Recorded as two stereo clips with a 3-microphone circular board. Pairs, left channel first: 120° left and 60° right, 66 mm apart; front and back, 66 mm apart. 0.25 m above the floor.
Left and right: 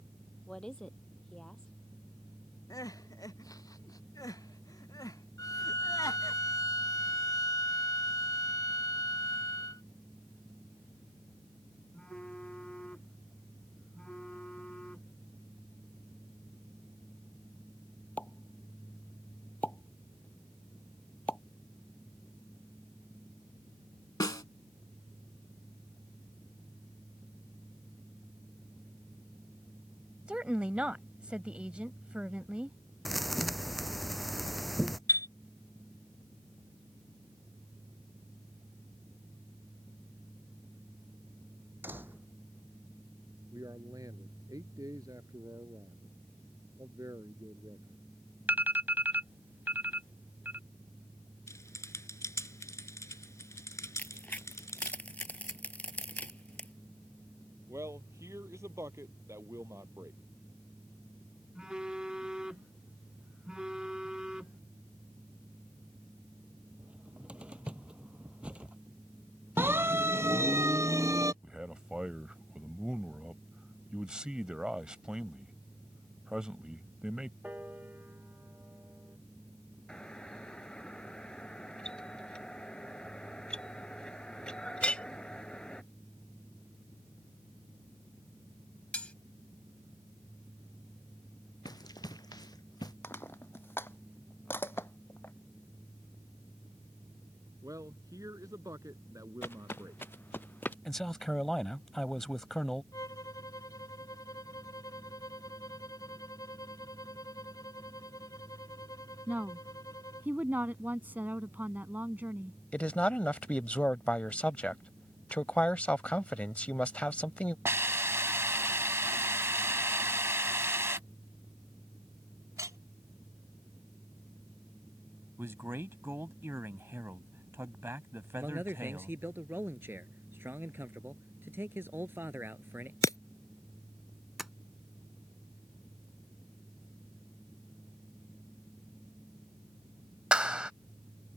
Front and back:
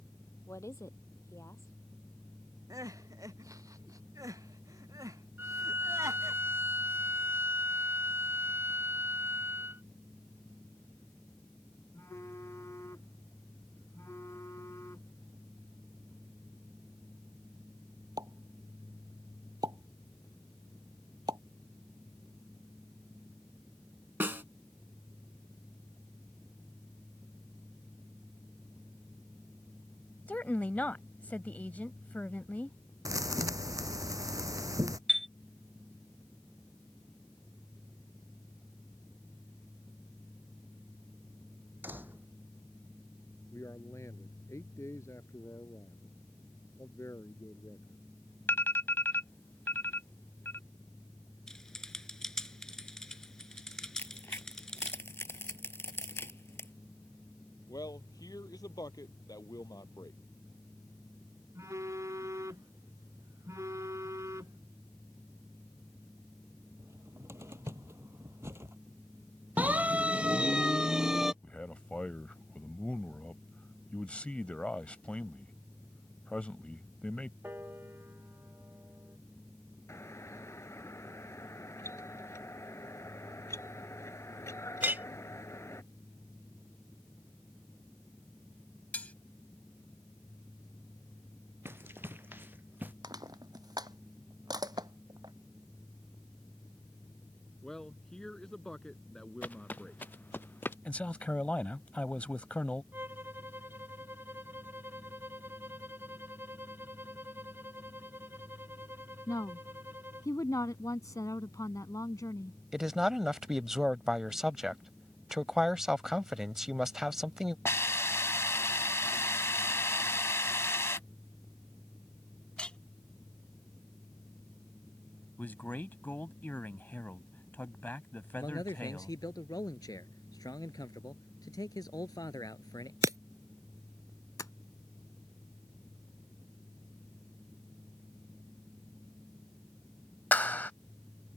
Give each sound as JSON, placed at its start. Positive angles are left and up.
{"t": 0.5, "sound": "a woman speaking", "azimuth_deg": 40}
{"t": 2.7, "sound": "crying", "azimuth_deg": 145}
{"t": 5.4, "sound": "a violin", "azimuth_deg": 130}
{"t": 11.9, "sound": "a phone buzzing", "azimuth_deg": 45}
{"t": 18.2, "sound": "a pop", "azimuth_deg": -175}
{"t": 24.2, "sound": "a snare drum", "azimuth_deg": 125}
{"t": 30.3, "sound": "a woman speaking", "azimuth_deg": -15}
{"t": 33.0, "sound": "a thud", "azimuth_deg": -150}
{"t": 35.1, "sound": "a chime", "azimuth_deg": 90}
{"t": 41.8, "sound": "a door slam", "azimuth_deg": -120}
{"t": 43.5, "sound": "a man speaking", "azimuth_deg": -40}
{"t": 48.5, "sound": "an alarm", "azimuth_deg": -20}
{"t": 51.5, "sound": "typing on a keyboard", "azimuth_deg": 80}
{"t": 54.0, "sound": "a crack", "azimuth_deg": 55}
{"t": 57.7, "sound": "a man speaking", "azimuth_deg": -15}
{"t": 61.5, "sound": "a phone buzzing", "azimuth_deg": -140}
{"t": 66.8, "sound": "a cupboard door", "azimuth_deg": -130}
{"t": 69.6, "sound": "a siren", "azimuth_deg": -115}
{"t": 71.4, "sound": "a man speaking", "azimuth_deg": -15}
{"t": 77.4, "sound": "a piano", "azimuth_deg": -125}
{"t": 79.9, "sound": "a doorbell", "azimuth_deg": 45}
{"t": 84.8, "sound": "a clink", "azimuth_deg": 175}
{"t": 88.9, "sound": "cutlery clinking", "azimuth_deg": 55}
{"t": 91.7, "sound": "running footsteps", "azimuth_deg": 125}
{"t": 93.0, "sound": "crushing", "azimuth_deg": 175}
{"t": 97.6, "sound": "a man speaking", "azimuth_deg": -80}
{"t": 99.4, "sound": "footsteps", "azimuth_deg": 65}
{"t": 100.8, "sound": "a man speaking", "azimuth_deg": 40}
{"t": 102.9, "sound": "a violin", "azimuth_deg": 125}
{"t": 109.3, "sound": "a woman speaking", "azimuth_deg": -5}
{"t": 112.7, "sound": "a man speaking", "azimuth_deg": 110}
{"t": 117.7, "sound": "a hiss", "azimuth_deg": -30}
{"t": 122.6, "sound": "a clink", "azimuth_deg": -70}
{"t": 125.4, "sound": "a man speaking", "azimuth_deg": -45}
{"t": 128.3, "sound": "a man speaking", "azimuth_deg": -5}
{"t": 133.0, "sound": "breaking glass", "azimuth_deg": 150}
{"t": 134.4, "sound": "tapping", "azimuth_deg": 25}
{"t": 140.3, "sound": "a clap", "azimuth_deg": -10}